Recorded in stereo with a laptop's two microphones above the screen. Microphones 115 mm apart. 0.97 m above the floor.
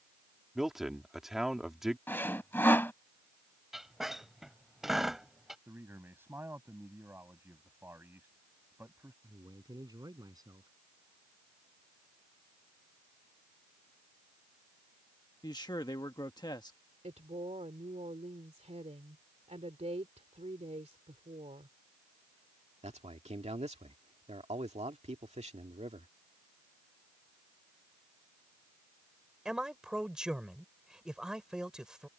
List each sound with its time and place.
0.6 s a man speaking: 5° right (ahead or behind)
2.1 s sawing: 20° left (ahead or behind)
3.7 s a squeak: centre (ahead or behind)
5.7 s a man speaking: 20° right (ahead or behind)
9.2 s a man speaking: 35° right (ahead or behind)
15.4 s a man speaking: 40° left (ahead or behind)
17.0 s a woman speaking: 85° right
22.8 s a man speaking: 75° right (ahead or behind)
29.4 s a man speaking: 5° right (ahead or behind)